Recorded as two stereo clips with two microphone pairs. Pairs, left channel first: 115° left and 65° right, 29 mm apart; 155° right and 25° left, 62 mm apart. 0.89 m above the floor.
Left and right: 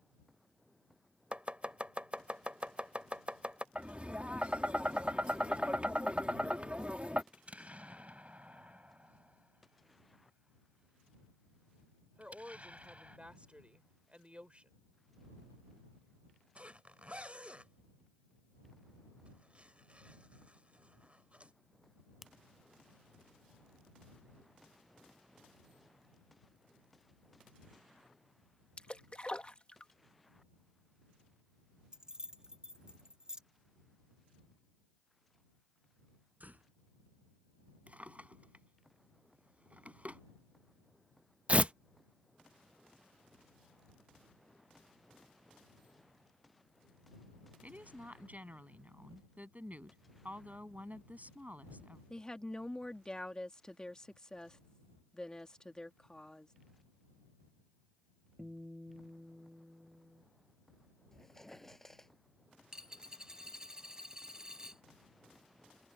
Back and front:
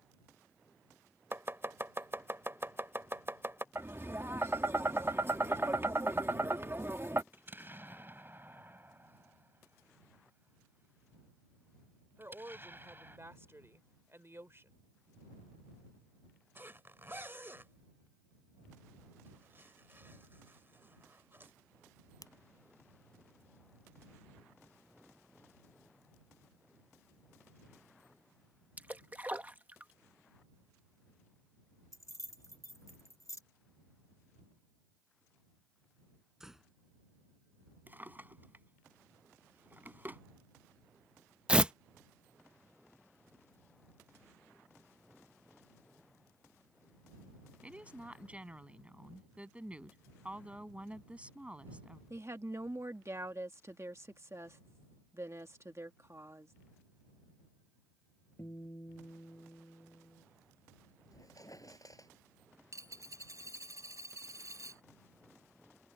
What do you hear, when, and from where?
1.3 s chopping: 25° right
3.8 s tapping: 25° right
7.3 s an explosion: 30° right
12.2 s a woman speaking: 20° right
16.6 s a zipper: 25° right
22.2 s a finger snap: 150° right
28.8 s a splash: 80° left
31.9 s keys jangling: 125° right
36.4 s a door slam: 60° right
37.9 s a drawer: 35° right
41.5 s tearing paper: 45° right
47.6 s a woman speaking: 45° right
52.1 s a woman speaking: 55° left
58.4 s a guitar: 120° right
61.1 s a squeak: 170° right
62.7 s a dropped coin: straight ahead